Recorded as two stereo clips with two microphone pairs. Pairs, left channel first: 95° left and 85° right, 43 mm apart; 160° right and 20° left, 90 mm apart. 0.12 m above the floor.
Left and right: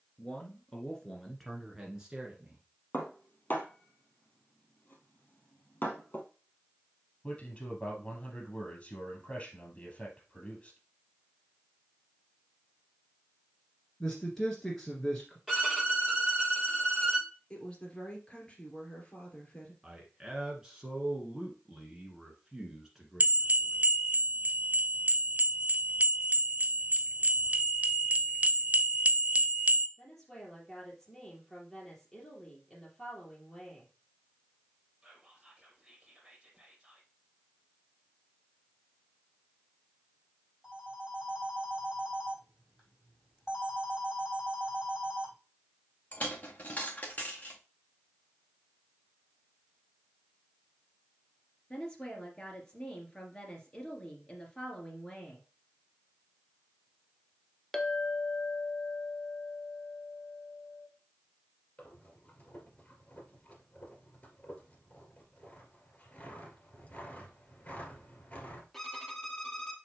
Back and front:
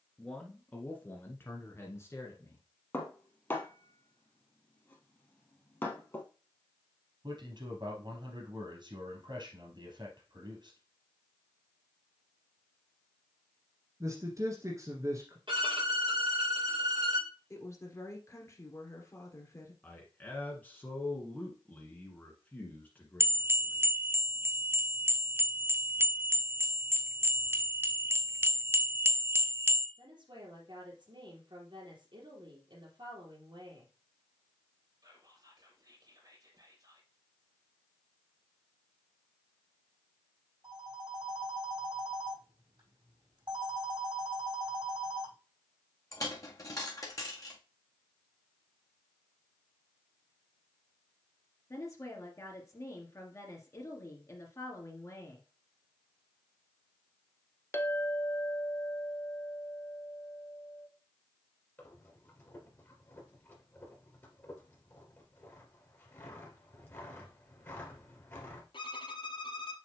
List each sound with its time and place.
0.2 s a man speaking: 130° left, 1.3 m; by 2.6 s 125° right, 1.4 m
2.9 s dishes clattering: 135° left, 2 m
7.2 s a man speaking: 30° left, 3 m
14.0 s a man speaking: 20° left, 1.5 m
15.5 s a violin: straight ahead, 2.5 m
17.5 s a woman speaking: 155° left, 2.5 m
19.8 s a man speaking: 135° right, 1.7 m
23.2 s a bell: 40° right, 0.6 m
30.0 s a woman speaking: 15° left, 3 m
35.0 s whispering: 15° right, 4 m
40.6 s a phone ringing: 5° right, 4 m
46.1 s a dropped coin: 150° left, 1.4 m
51.7 s a woman speaking: 165° left, 2 m
57.7 s a clink: 175° left, 0.7 m
61.8 s breathing: 145° left, 2 m
68.7 s a violin: straight behind, 0.8 m